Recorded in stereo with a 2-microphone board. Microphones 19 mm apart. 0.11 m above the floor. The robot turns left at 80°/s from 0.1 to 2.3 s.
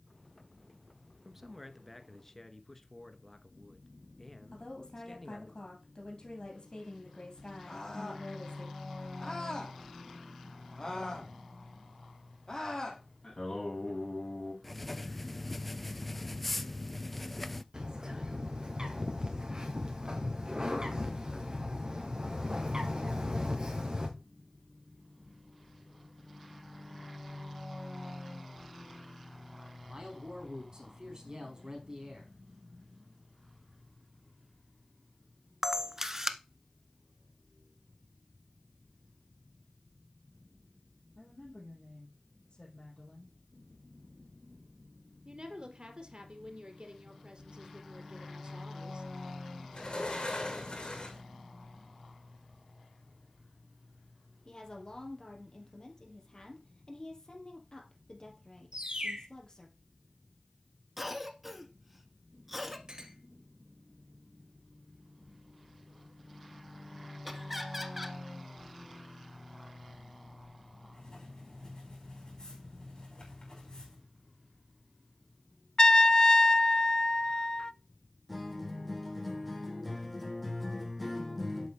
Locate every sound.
1.2 s a man speaking: 140° right, 1.2 m; by 5.5 s 135° left, 1.2 m
4.5 s a woman speaking: 55° left (ahead or behind), 2.5 m
7.7 s a scream: 35° left (ahead or behind), 5 m
13.2 s singing: 40° left (ahead or behind), 5.5 m
14.6 s writing: 5° left (ahead or behind), 0.5 m
17.7 s a bird: 50° right (ahead or behind), 2.5 m
29.9 s a man speaking: 45° right (ahead or behind), 5 m
35.6 s a camera shutter: 25° right (ahead or behind), 0.9 m
41.1 s a woman speaking: 50° left (ahead or behind), 5 m
45.2 s a woman speaking: 55° right (ahead or behind), 2.5 m
49.7 s a sliding door: 70° left (ahead or behind), 2.5 m
54.5 s a woman speaking: 40° left (ahead or behind), 3.5 m
58.7 s a bird: 55° right (ahead or behind), 1.5 m
61.0 s a cough: 5° right (ahead or behind), 1.2 m
62.9 s a clink: 40° right (ahead or behind), 2 m
67.2 s laughter: 10° right (ahead or behind), 1.8 m
70.9 s writing: 45° left (ahead or behind), 6 m
75.8 s a trumpet: 40° left (ahead or behind), 0.5 m
78.3 s a guitar: centre (ahead or behind), 3 m